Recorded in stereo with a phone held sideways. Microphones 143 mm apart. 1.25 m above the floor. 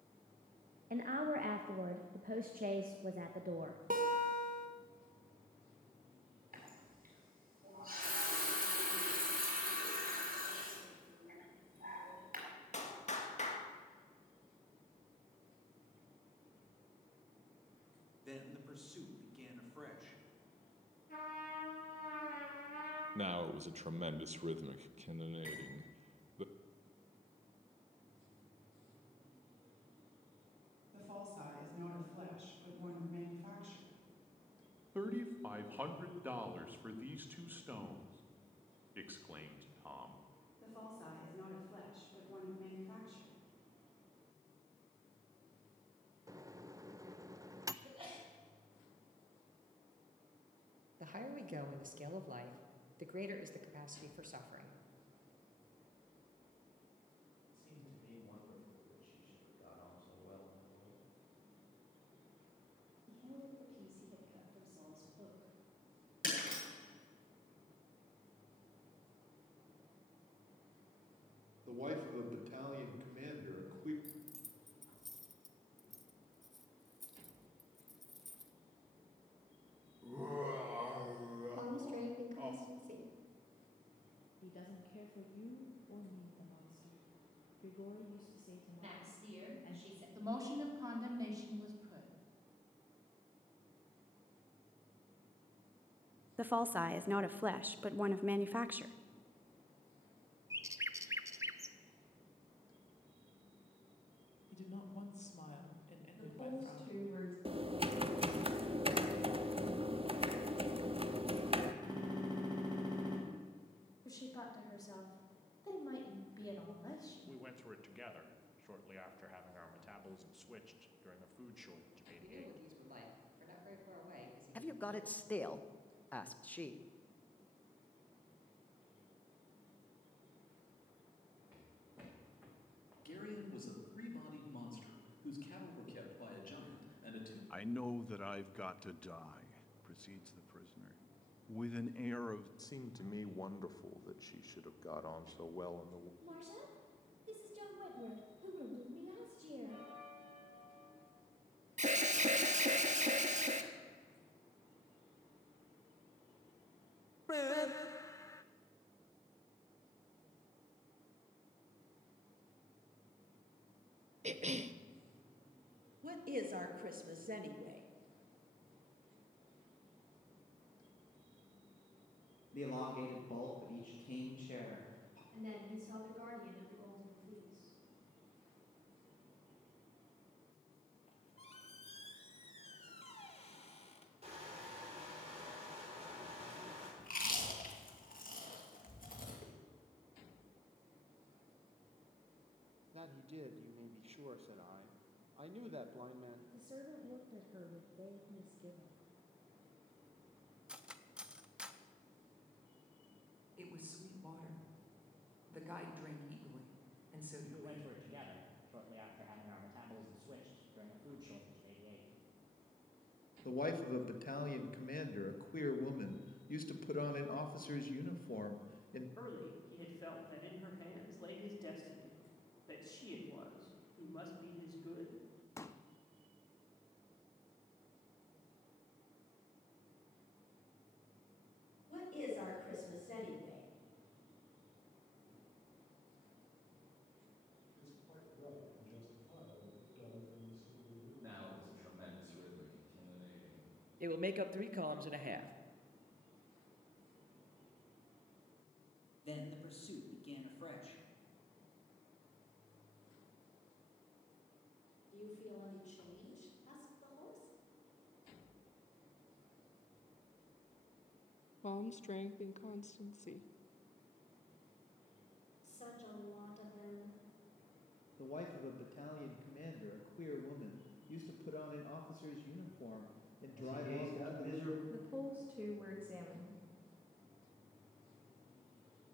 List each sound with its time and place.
0.9 s a woman speaking: 75° right (ahead or behind), 1.0 m
3.9 s a guitar: 70° right (ahead or behind), 1.6 m
6.5 s a running tap: 85° right, 4.5 m
12.7 s a clap: 55° left (ahead or behind), 1.9 m
18.2 s a man speaking: centre (ahead or behind), 3 m
21.1 s a trumpet: 75° left (ahead or behind), 7.5 m
23.1 s a man speaking: 50° right (ahead or behind), 0.8 m
25.4 s cutlery clinking: 60° left (ahead or behind), 8 m
30.9 s a woman speaking: 50° right (ahead or behind), 7 m
35.0 s a man speaking: 15° right (ahead or behind), 1.6 m
40.6 s a woman speaking: 25° left (ahead or behind), 4 m
46.3 s a microwave: 25° right (ahead or behind), 0.5 m
47.8 s a sneeze: 35° right (ahead or behind), 7 m
51.0 s a man speaking: 70° right (ahead or behind), 1.3 m
57.5 s a man speaking: 85° left, 7.5 m
63.1 s a woman speaking: 40° right (ahead or behind), 2.5 m
66.2 s breaking glass: 70° left (ahead or behind), 8.5 m
71.7 s a man speaking: 60° right (ahead or behind), 2.5 m
74.0 s keys jangling: centre (ahead or behind), 0.9 m
80.0 s laughter: 10° right (ahead or behind), 1.7 m
81.5 s a woman speaking: 70° right (ahead or behind), 3 m
84.4 s a woman speaking: 70° left (ahead or behind), 1.7 m
88.8 s a woman speaking: 45° right (ahead or behind), 6 m
90.2 s a woman speaking: 25° right (ahead or behind), 3 m
96.4 s a woman speaking: 10° right (ahead or behind), 0.7 m
100.5 s a bird: 20° right (ahead or behind), 0.6 m
104.5 s a woman speaking: 55° left (ahead or behind), 2.5 m
106.2 s a woman speaking: 40° left (ahead or behind), 6.5 m
107.5 s typing on a keyboard: 40° right (ahead or behind), 0.8 m
111.8 s a gunshot: 30° right (ahead or behind), 3.5 m
114.0 s a woman speaking: 25° left (ahead or behind), 3 m
117.3 s a man speaking: centre (ahead or behind), 1.6 m
122.2 s a man speaking: 75° right (ahead or behind), 2.5 m
124.5 s a man speaking: 10° left (ahead or behind), 0.9 m
131.5 s footsteps: 20° right (ahead or behind), 6 m; by 132.9 s 10° right (ahead or behind), 5.5 m
133.1 s a man speaking: 80° left, 3 m
137.5 s a man speaking: 5° left (ahead or behind), 0.5 m
142.6 s a man speaking: 25° left (ahead or behind), 0.9 m
146.2 s a woman speaking: 60° right (ahead or behind), 2 m
149.7 s a bell: 45° right (ahead or behind), 6 m
151.8 s an alarm: 55° right (ahead or behind), 1.1 m
157.3 s singing: 20° left (ahead or behind), 0.6 m
164.2 s a cough: 55° right (ahead or behind), 0.8 m
166.0 s a woman speaking: 80° right, 1.9 m
172.5 s a man speaking: 65° left (ahead or behind), 2 m
175.3 s a woman speaking: 60° right (ahead or behind), 5.5 m
180.9 s a squeak: 45° left (ahead or behind), 1.6 m
184.2 s crushing: 45° right (ahead or behind), 4.5 m
187.0 s chewing: 75° left (ahead or behind), 2 m
192.9 s a man speaking: 45° right (ahead or behind), 1.1 m
196.5 s a woman speaking: 30° right (ahead or behind), 1.4 m
200.7 s cutlery clinking: 5° right (ahead or behind), 0.8 m
203.6 s a woman speaking: 10° right (ahead or behind), 3.5 m
207.5 s a man speaking: 30° right (ahead or behind), 1.8 m
213.4 s a man speaking: 80° left, 1.5 m
219.2 s a man speaking: 25° left (ahead or behind), 3.5 m
225.6 s a pop: 20° left (ahead or behind), 0.7 m
231.9 s a woman speaking: 65° left (ahead or behind), 7 m
237.8 s a man speaking: 40° left (ahead or behind), 8 m
241.2 s a man speaking: 20° right (ahead or behind), 3.5 m
244.0 s a man speaking: 75° right (ahead or behind), 1.1 m
249.2 s a man speaking: 45° left (ahead or behind), 2.5 m
255.1 s a woman speaking: 60° left (ahead or behind), 4 m
261.6 s a woman speaking: 55° left (ahead or behind), 0.7 m
265.6 s a woman speaking: 55° left (ahead or behind), 4.5 m
268.2 s a man speaking: 65° left (ahead or behind), 1.3 m
273.6 s a man speaking: 55° left (ahead or behind), 7 m
274.9 s a woman speaking: 10° right (ahead or behind), 2 m